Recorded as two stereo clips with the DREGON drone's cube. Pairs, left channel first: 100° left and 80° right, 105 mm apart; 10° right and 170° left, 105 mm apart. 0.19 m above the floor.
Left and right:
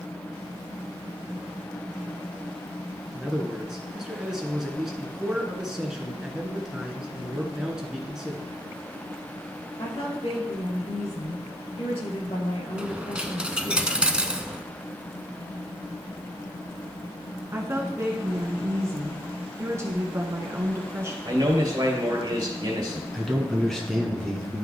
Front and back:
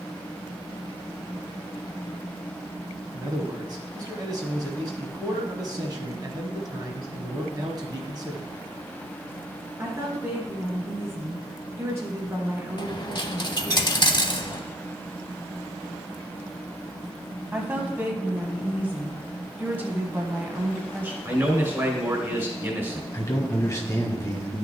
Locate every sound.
3.1 s a man speaking: 165° right, 1.5 m
9.8 s a woman speaking: 110° left, 2.5 m
12.8 s a dropped coin: 5° right, 0.5 m
17.5 s a woman speaking: 125° right, 1.3 m
21.2 s a man speaking: 125° right, 2 m
23.1 s a man speaking: 20° left, 1.6 m